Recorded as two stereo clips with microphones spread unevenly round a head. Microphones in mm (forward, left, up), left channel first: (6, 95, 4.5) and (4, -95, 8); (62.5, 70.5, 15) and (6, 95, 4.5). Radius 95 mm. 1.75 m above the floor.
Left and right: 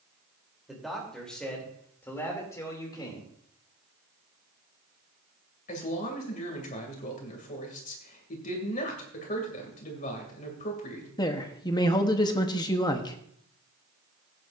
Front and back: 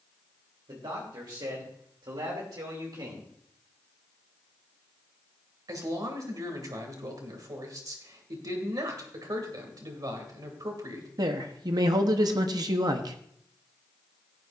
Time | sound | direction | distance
0.7 | a man speaking | straight behind | 3 m
5.7 | a man speaking | 140° left | 2.5 m
11.2 | a man speaking | 160° left | 1.0 m